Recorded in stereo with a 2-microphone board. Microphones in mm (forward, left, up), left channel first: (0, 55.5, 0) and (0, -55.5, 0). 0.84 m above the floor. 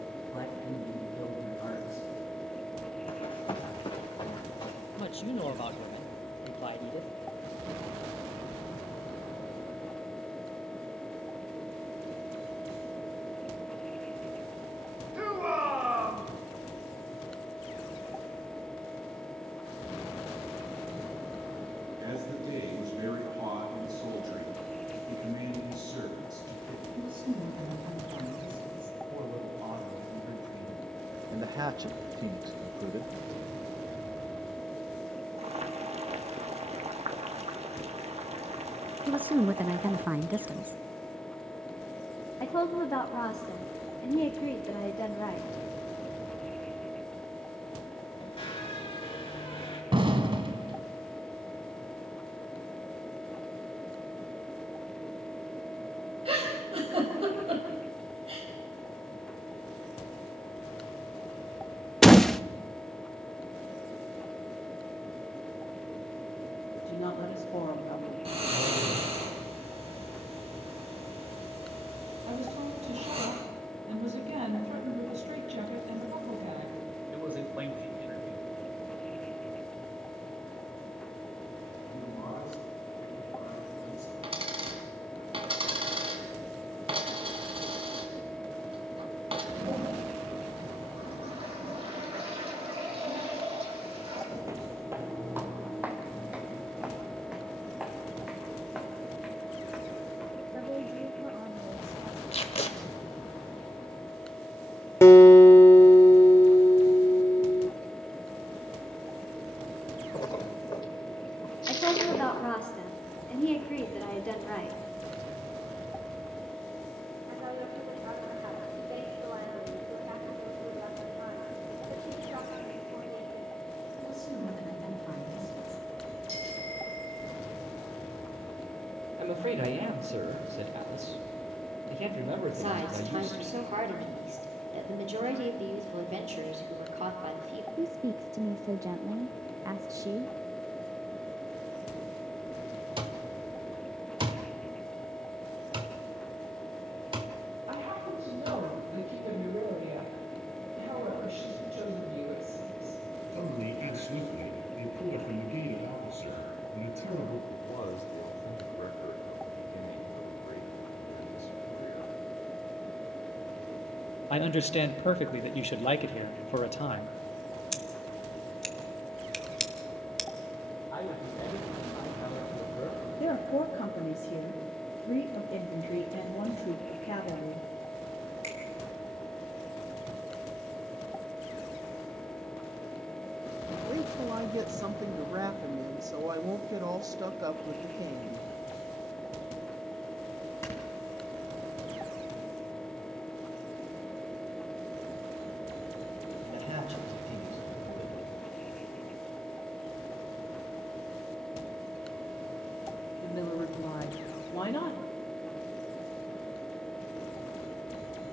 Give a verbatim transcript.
What can you build in arts? How much you know about women? Replied Edith. As the day was very hot and sultry, he commanded his servants to prepare poor little Otto and her team, and the hatchet teams included. He was soon within identifying distance. I told him about Rostam, and he agreed that I had done right. Do not let us quarrel, Governor. I was told to shut up, and was again threatened with a straitjacket and a buckle gag. It was a lengthy interview. You must I told him about Rostam, and he agreed that I had done right. As I looked to the front of the house, he thanked the landlady who would have to go through about my mind, but she struck me before he had finished. He was soon within identifying distance. I'm afraid I am, sir, said Alice. I can't remember things. Besides, times are so hard in the East that the majority of the youthful adventurers who were caught by the fever. Who speaks to me so gently? Asked she. I happen to know the King of Euralia. However, she's chosen you, it seems. Suddenly and swiftly, they poured from the gate of Alcacer, and a terrible was the authentic record of the beginning of a great religious career. I understand perfectly that you should like it here for a time. I would do anything in my power to observe. There are four companies here, three of infantry and one troop of cavalry. Wait till I get something to wrap him in so I won't get all stuck up with the candy. The hatchet continues completely. The miller replied, "Why not?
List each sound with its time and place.
0.3 s a man speaking: 25° left (ahead or behind), 7 m
3.1 s running footsteps: 50° left (ahead or behind), 3.5 m; by 4.7 s 35° left (ahead or behind), 5 m
5.0 s a man speaking: 60° left (ahead or behind), 0.9 m
8.5 s a whoosh: 30° left (ahead or behind), 3 m
15.1 s a shout: 10° right (ahead or behind), 4 m
22.0 s a man speaking: 35° right (ahead or behind), 8.5 m
26.9 s a woman speaking: 45° right (ahead or behind), 6.5 m
29.1 s a man speaking: 40° right (ahead or behind), 5.5 m
31.3 s a man speaking: 35° right (ahead or behind), 0.9 m
35.4 s boiling: 70° right (ahead or behind), 1.2 m
39.1 s a woman speaking: 15° right (ahead or behind), 0.5 m
42.4 s a woman speaking: 30° left (ahead or behind), 1.2 m
48.1 s a squeak: 55° left (ahead or behind), 3 m
49.9 s an explosion: 45° right (ahead or behind), 1.4 m
56.2 s a giggle: 55° right (ahead or behind), 5 m
62.0 s a door slam: centre (ahead or behind), 0.6 m
66.8 s a woman speaking: 60° left (ahead or behind), 1.9 m
68.2 s snoring: 60° right (ahead or behind), 5.5 m
72.3 s a woman speaking: 80° right, 5.5 m
77.1 s a man speaking: 15° right (ahead or behind), 3.5 m
81.9 s a man speaking: 25° left (ahead or behind), 9 m
84.2 s a dropped coin: 50° right (ahead or behind), 2 m
89.5 s a toilet flushing: 55° right (ahead or behind), 8.5 m
94.3 s footsteps: 30° right (ahead or behind), 1.2 m; by 100.3 s centre (ahead or behind), 4.5 m
100.5 s a woman speaking: 25° right (ahead or behind), 1.3 m
102.3 s tape being pulled: 65° left (ahead or behind), 1.6 m
105.0 s a guitar: 25° left (ahead or behind), 1.1 m
110.1 s a splash: 40° left (ahead or behind), 1.8 m
111.7 s a woman speaking: 10° left (ahead or behind), 1.9 m
117.3 s a woman speaking: 35° right (ahead or behind), 2.5 m
124.0 s a woman speaking: centre (ahead or behind), 8 m
126.3 s a bicycle bell: 75° right (ahead or behind), 8 m
129.2 s a man speaking: 75° right (ahead or behind), 2.5 m
132.5 s a woman speaking: 75° right (ahead or behind), 2 m
137.8 s a woman speaking: 30° right (ahead or behind), 0.6 m
143.0 s an alarm clock: 45° right (ahead or behind), 1.6 m
147.7 s a woman speaking: 65° right (ahead or behind), 4 m
153.3 s a man speaking: 75° right (ahead or behind), 8.5 m
157.5 s a man speaking: 75° left (ahead or behind), 2 m
164.3 s a man speaking: 65° left (ahead or behind), 1.1 m
167.7 s scissors: 5° left (ahead or behind), 1.1 m
170.9 s a man speaking: 25° left (ahead or behind), 3.5 m
173.2 s a woman speaking: 65° left (ahead or behind), 1.8 m
178.4 s a finger snap: 75° right (ahead or behind), 6 m
183.8 s a woman speaking: 35° right (ahead or behind), 1.0 m
190.6 s snoring: 25° left (ahead or behind), 3 m
196.4 s a man speaking: 80° right, 5 m
203.2 s a woman speaking: 35° left (ahead or behind), 2 m